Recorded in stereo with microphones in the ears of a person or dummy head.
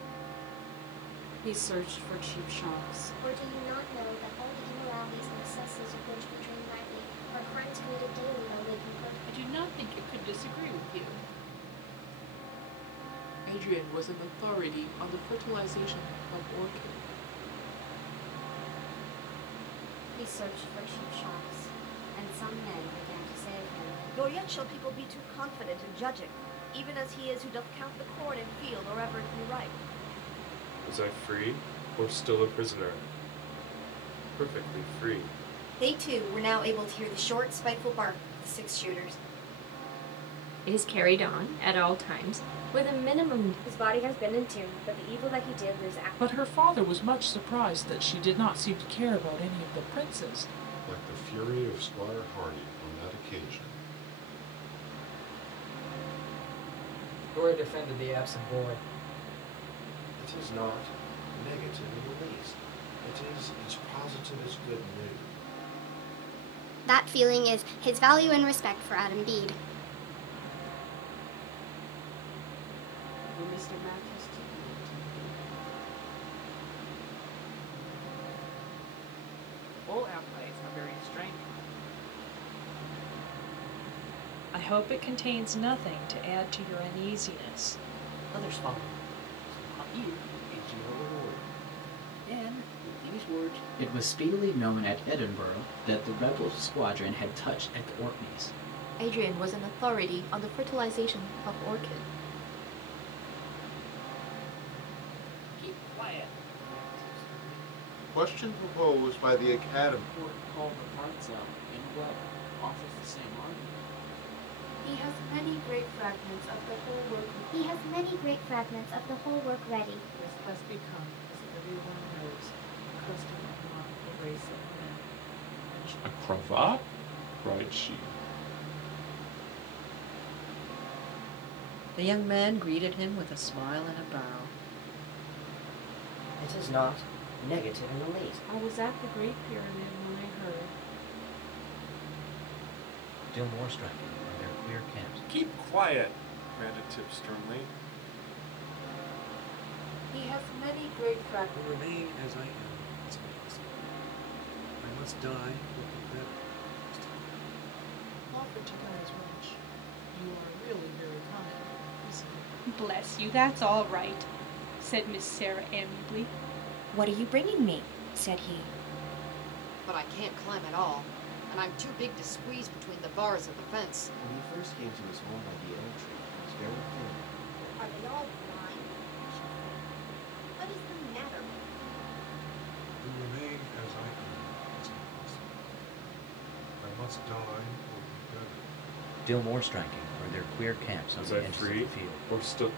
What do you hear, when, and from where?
1.4 s a woman speaking: 55° right (ahead or behind), 1.0 m
3.2 s a woman speaking: 40° left (ahead or behind), 1.3 m
9.3 s a woman speaking: 40° right (ahead or behind), 1.1 m
13.5 s a woman speaking: 65° left (ahead or behind), 0.5 m
20.2 s a woman speaking: 15° right (ahead or behind), 1.8 m
24.2 s a woman speaking: 5° right (ahead or behind), 0.7 m
30.9 s a man speaking: 55° right (ahead or behind), 1.1 m
35.8 s a woman speaking: 5° right (ahead or behind), 1.5 m
40.7 s a woman speaking: 50° right (ahead or behind), 0.8 m
43.6 s a woman speaking: centre (ahead or behind), 1.5 m
46.2 s a woman speaking: 65° right (ahead or behind), 0.9 m
50.9 s a man speaking: 10° right (ahead or behind), 1.5 m
57.4 s a man speaking: 10° right (ahead or behind), 1.5 m
60.2 s a man speaking: 35° right (ahead or behind), 1.3 m
66.9 s a woman speaking: 70° right (ahead or behind), 0.5 m
73.3 s a woman speaking: 30° left (ahead or behind), 1.3 m
79.9 s a woman speaking: 5° left (ahead or behind), 0.6 m
84.5 s a woman speaking: 85° right, 0.8 m
88.3 s a man speaking: 15° right (ahead or behind), 1.2 m
89.9 s a man speaking: 55° right (ahead or behind), 0.9 m
93.8 s a man speaking: 70° left (ahead or behind), 0.9 m
99.0 s a woman speaking: 15° right (ahead or behind), 0.6 m
105.6 s a man speaking: 35° left (ahead or behind), 1.2 m
108.2 s a man speaking: 70° left (ahead or behind), 0.5 m
110.1 s a woman speaking: 15° left (ahead or behind), 0.7 m
114.8 s a woman speaking: 20° right (ahead or behind), 1.8 m
117.5 s a woman speaking: 5° left (ahead or behind), 0.9 m
120.2 s a woman speaking: 35° left (ahead or behind), 1.1 m
126.0 s a man speaking: 30° right (ahead or behind), 1.0 m
132.0 s a woman speaking: 30° right (ahead or behind), 0.6 m
136.4 s a man speaking: 35° left (ahead or behind), 0.7 m
138.5 s a woman speaking: 10° left (ahead or behind), 0.9 m
143.3 s a man speaking: 5° right (ahead or behind), 1.5 m
145.3 s a man speaking: 65° right (ahead or behind), 1.2 m
150.1 s a woman speaking: 10° right (ahead or behind), 1.7 m
151.6 s a man speaking: 85° right, 1.2 m
158.3 s a woman speaking: 80° right, 1.2 m
162.7 s a woman speaking: 15° right (ahead or behind), 0.6 m
166.9 s a woman speaking: 50° right (ahead or behind), 0.6 m
169.9 s a woman speaking: 80° right, 0.8 m
174.2 s a man speaking: 5° left (ahead or behind), 0.8 m
177.8 s a woman speaking: 15° right (ahead or behind), 1.8 m
183.0 s a man speaking: 35° right (ahead or behind), 1.4 m
189.3 s a man speaking: 10° left (ahead or behind), 0.6 m
191.2 s a man speaking: 45° left (ahead or behind), 0.6 m